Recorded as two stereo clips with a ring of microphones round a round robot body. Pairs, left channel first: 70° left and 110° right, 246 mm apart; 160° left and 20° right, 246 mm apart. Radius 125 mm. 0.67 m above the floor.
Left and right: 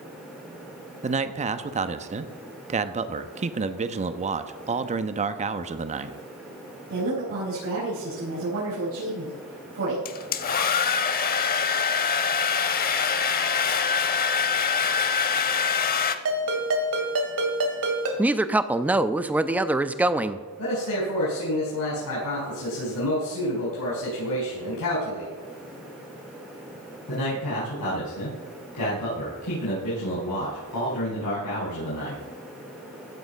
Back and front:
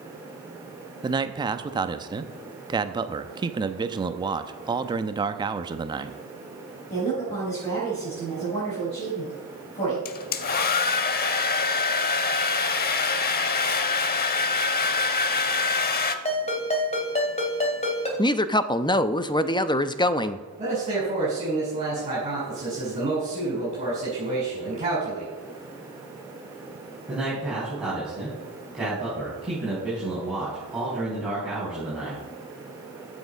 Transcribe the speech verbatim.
The night passed without incident, Dad Butler keeping a vigilant watch all during the dark hours of the night. They look upon this gravity system as a wonderful achievement for it. Neither couple knows where the other is going. Let us therefore assume this last hypothesis is the most suitable to our situation and calculate. The night passed without incident, Dad Butler keeping a vigilant watch all during the dark hours of the night.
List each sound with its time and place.
1.0 s a man speaking: 80° right, 0.7 m
6.9 s a woman speaking: 140° right, 5 m
10.1 s a hair dryer: 115° left, 0.6 m
16.2 s a ringtone: 140° right, 2.5 m
18.2 s a woman speaking: 175° left, 0.5 m
20.6 s a man speaking: 45° left, 6 m
27.1 s a man speaking: 65° left, 5 m